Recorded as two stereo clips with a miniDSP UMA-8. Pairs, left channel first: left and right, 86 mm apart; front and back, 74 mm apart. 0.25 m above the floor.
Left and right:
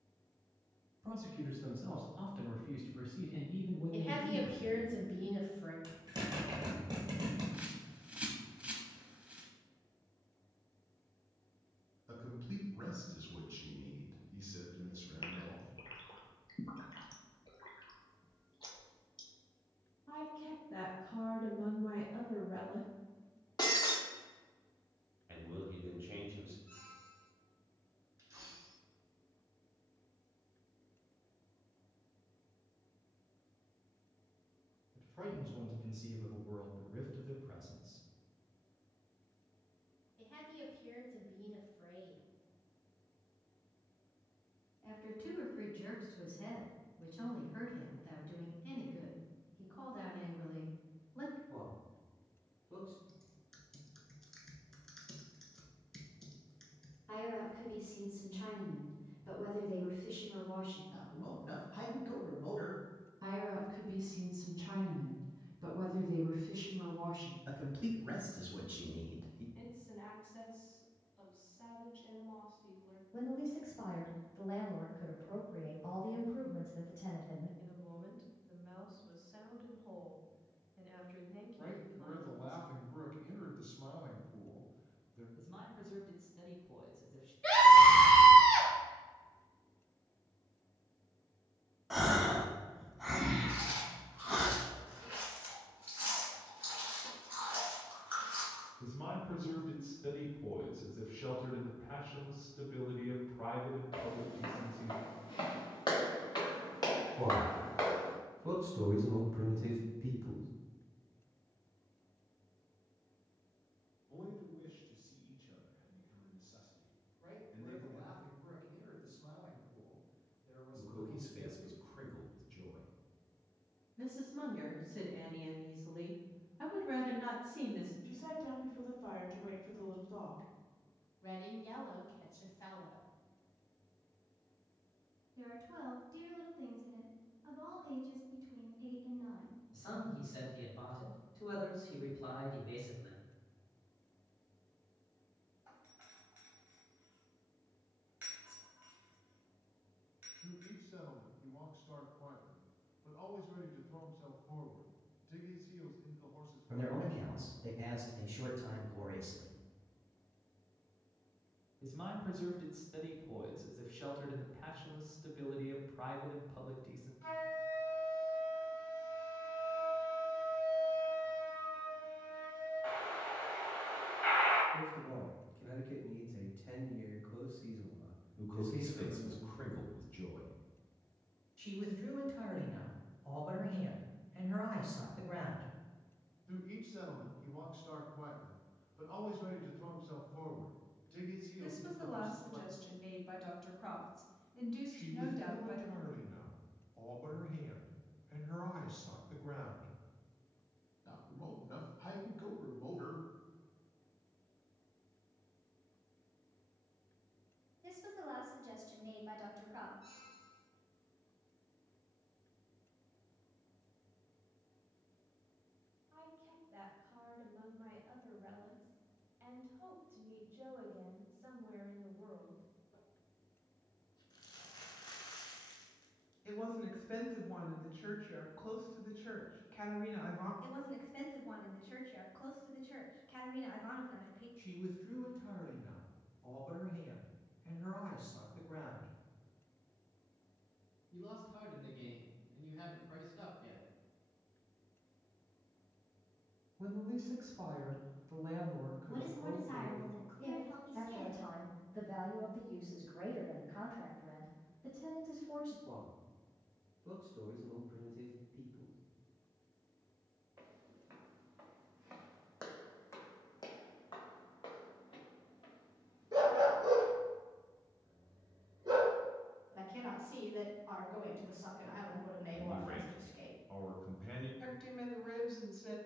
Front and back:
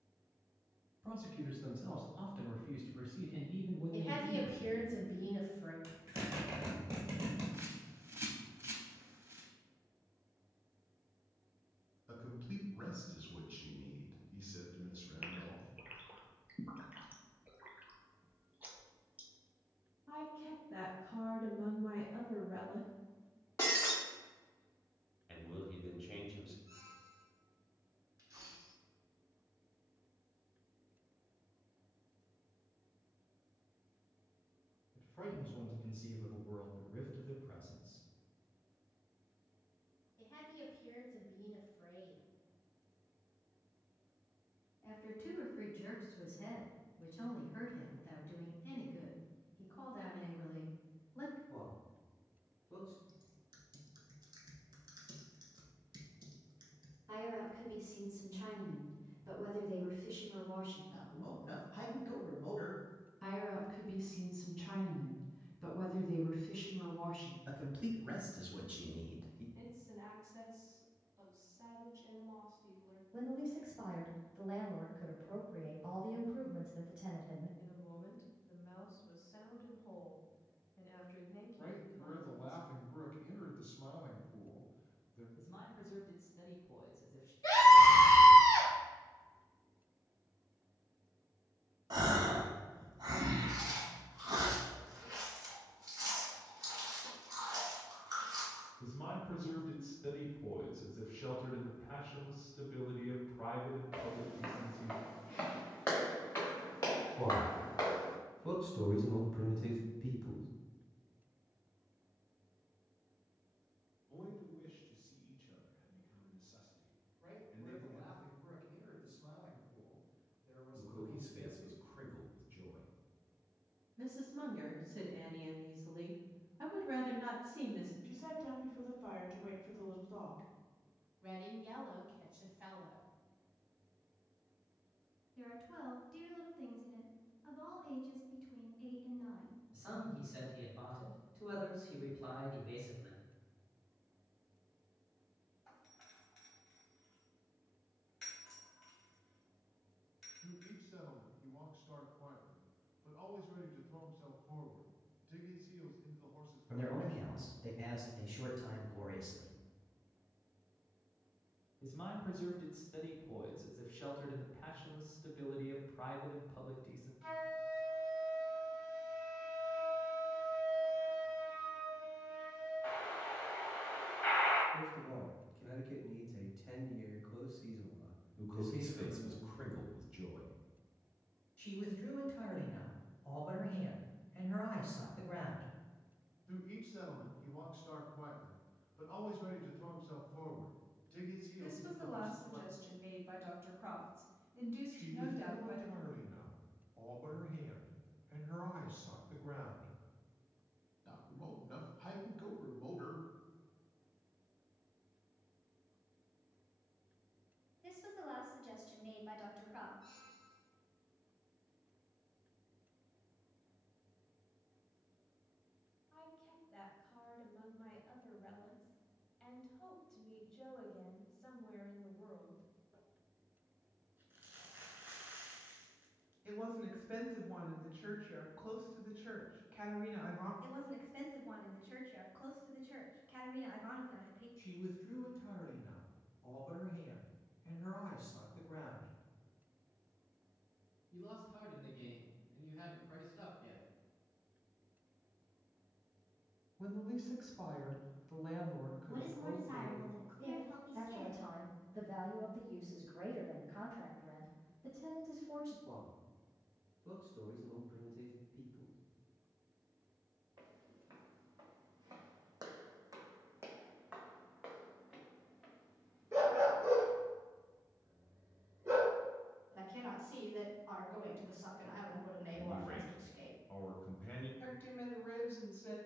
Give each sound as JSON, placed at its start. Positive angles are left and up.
{"t": 1.0, "sound": "a man speaking", "azimuth_deg": -120, "distance_m": 1.4}
{"t": 3.9, "sound": "a woman speaking", "azimuth_deg": 30, "distance_m": 1.6}
{"t": 5.8, "sound": "a zipper", "azimuth_deg": -130, "distance_m": 1.5}
{"t": 7.5, "sound": "a bird", "azimuth_deg": -155, "distance_m": 0.6}
{"t": 12.1, "sound": "a man speaking", "azimuth_deg": -130, "distance_m": 1.5}
{"t": 15.2, "sound": "a gasp", "azimuth_deg": 110, "distance_m": 0.7}
{"t": 20.1, "sound": "a woman speaking", "azimuth_deg": 135, "distance_m": 1.2}
{"t": 23.6, "sound": "breaking glass", "azimuth_deg": 50, "distance_m": 1.2}
{"t": 25.3, "sound": "a man speaking", "azimuth_deg": -90, "distance_m": 1.1}
{"t": 26.7, "sound": "a squeak", "azimuth_deg": 155, "distance_m": 0.6}
{"t": 28.2, "sound": "a dropped coin", "azimuth_deg": -140, "distance_m": 1.0}
{"t": 35.0, "sound": "a man speaking", "azimuth_deg": -5, "distance_m": 1.6}
{"t": 40.2, "sound": "a woman speaking", "azimuth_deg": 25, "distance_m": 1.8}
{"t": 44.8, "sound": "a woman speaking", "azimuth_deg": 30, "distance_m": 1.4}
{"t": 51.5, "sound": "a man speaking", "azimuth_deg": 55, "distance_m": 1.7}
{"t": 53.1, "sound": "typing on a keyboard", "azimuth_deg": 175, "distance_m": 0.9}
{"t": 57.1, "sound": "a woman speaking", "azimuth_deg": 155, "distance_m": 1.7}
{"t": 60.9, "sound": "a man speaking", "azimuth_deg": 35, "distance_m": 1.5}
{"t": 63.2, "sound": "a woman speaking", "azimuth_deg": -95, "distance_m": 1.4}
{"t": 67.5, "sound": "a man speaking", "azimuth_deg": -130, "distance_m": 1.1}
{"t": 69.5, "sound": "a woman speaking", "azimuth_deg": 160, "distance_m": 1.5}
{"t": 73.1, "sound": "a woman speaking", "azimuth_deg": 110, "distance_m": 1.1}
{"t": 77.6, "sound": "a woman speaking", "azimuth_deg": 0, "distance_m": 1.1}
{"t": 81.6, "sound": "a man speaking", "azimuth_deg": 25, "distance_m": 1.0}
{"t": 85.4, "sound": "a man speaking", "azimuth_deg": 15, "distance_m": 1.6}
{"t": 87.4, "sound": "a scream", "azimuth_deg": 20, "distance_m": 1.7}
{"t": 91.9, "sound": "a gasp", "azimuth_deg": 180, "distance_m": 0.6}
{"t": 93.5, "sound": "chewing", "azimuth_deg": -150, "distance_m": 1.7}
{"t": 98.8, "sound": "a man speaking", "azimuth_deg": 50, "distance_m": 1.4}
{"t": 103.9, "sound": "footsteps", "azimuth_deg": 105, "distance_m": 1.5}
{"t": 107.2, "sound": "a man speaking", "azimuth_deg": -95, "distance_m": 1.5}
{"t": 114.1, "sound": "a man speaking", "azimuth_deg": 75, "distance_m": 1.7}
{"t": 117.2, "sound": "a man speaking", "azimuth_deg": 115, "distance_m": 1.8}
{"t": 120.8, "sound": "a man speaking", "azimuth_deg": 170, "distance_m": 1.2}
{"t": 124.0, "sound": "a woman speaking", "azimuth_deg": -175, "distance_m": 1.5}
{"t": 128.0, "sound": "a woman speaking", "azimuth_deg": 105, "distance_m": 1.7}
{"t": 131.2, "sound": "a woman speaking", "azimuth_deg": 115, "distance_m": 1.7}
{"t": 135.4, "sound": "a woman speaking", "azimuth_deg": -100, "distance_m": 1.5}
{"t": 139.7, "sound": "a man speaking", "azimuth_deg": 100, "distance_m": 1.8}
{"t": 145.7, "sound": "a doorbell", "azimuth_deg": -90, "distance_m": 1.5}
{"t": 150.4, "sound": "a man speaking", "azimuth_deg": 130, "distance_m": 1.2}
{"t": 156.7, "sound": "a man speaking", "azimuth_deg": -100, "distance_m": 1.2}
{"t": 161.8, "sound": "a man speaking", "azimuth_deg": 20, "distance_m": 1.0}
{"t": 167.2, "sound": "a flute", "azimuth_deg": 105, "distance_m": 1.0}
{"t": 172.8, "sound": "an explosion", "azimuth_deg": 35, "distance_m": 0.9}
{"t": 174.7, "sound": "a man speaking", "azimuth_deg": 95, "distance_m": 0.9}
{"t": 178.4, "sound": "a man speaking", "azimuth_deg": 120, "distance_m": 1.0}
{"t": 181.6, "sound": "a man speaking", "azimuth_deg": 25, "distance_m": 1.4}
{"t": 186.5, "sound": "a man speaking", "azimuth_deg": 40, "distance_m": 1.3}
{"t": 191.6, "sound": "a woman speaking", "azimuth_deg": 170, "distance_m": 1.1}
{"t": 194.9, "sound": "a man speaking", "azimuth_deg": 170, "distance_m": 1.0}
{"t": 201.1, "sound": "a man speaking", "azimuth_deg": 75, "distance_m": 1.2}
{"t": 207.8, "sound": "a woman speaking", "azimuth_deg": -110, "distance_m": 1.3}
{"t": 210.0, "sound": "a squeak", "azimuth_deg": 85, "distance_m": 0.8}
{"t": 216.1, "sound": "a woman speaking", "azimuth_deg": -80, "distance_m": 1.2}
{"t": 222.9, "sound": "crumpling", "azimuth_deg": 120, "distance_m": 0.7}
{"t": 226.4, "sound": "a woman speaking", "azimuth_deg": 140, "distance_m": 1.1}
{"t": 230.6, "sound": "a woman speaking", "azimuth_deg": 145, "distance_m": 1.1}
{"t": 234.6, "sound": "a man speaking", "azimuth_deg": 35, "distance_m": 1.8}
{"t": 241.1, "sound": "a man speaking", "azimuth_deg": 55, "distance_m": 1.8}
{"t": 246.8, "sound": "a woman speaking", "azimuth_deg": -105, "distance_m": 1.4}
{"t": 249.1, "sound": "a woman speaking", "azimuth_deg": 140, "distance_m": 1.3}
{"t": 250.4, "sound": "a woman speaking", "azimuth_deg": 175, "distance_m": 1.7}
{"t": 255.8, "sound": "a man speaking", "azimuth_deg": -140, "distance_m": 1.7}
{"t": 260.6, "sound": "footsteps", "azimuth_deg": -145, "distance_m": 1.6}
{"t": 266.3, "sound": "a dog barking", "azimuth_deg": -130, "distance_m": 1.3}
{"t": 269.7, "sound": "a woman speaking", "azimuth_deg": -140, "distance_m": 2.0}
{"t": 272.5, "sound": "a man speaking", "azimuth_deg": 15, "distance_m": 1.1}
{"t": 274.6, "sound": "a woman speaking", "azimuth_deg": 5, "distance_m": 1.1}